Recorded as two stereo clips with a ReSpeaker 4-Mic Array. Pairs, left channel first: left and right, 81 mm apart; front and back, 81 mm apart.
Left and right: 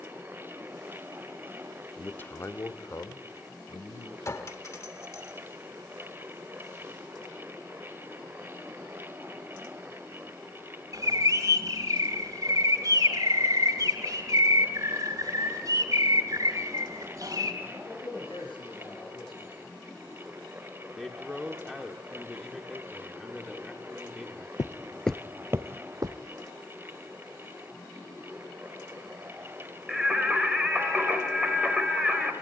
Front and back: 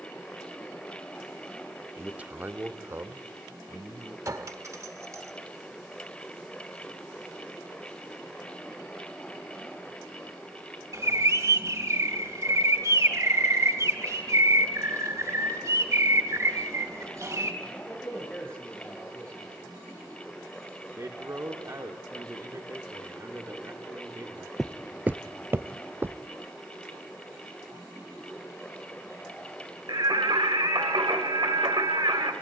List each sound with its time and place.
2.0 s a man speaking: 120° left, 0.7 m; by 4.2 s 130° left, 2.5 m
4.2 s a clink: 135° left, 1.0 m
10.9 s a bird: 135° right, 3 m
17.6 s a man speaking: 75° left, 9.5 m
21.0 s a man speaking: straight behind, 1.6 m
24.6 s footsteps: 90° left, 0.7 m; by 26.2 s 120° right, 1.2 m
29.9 s singing: 170° right, 2.5 m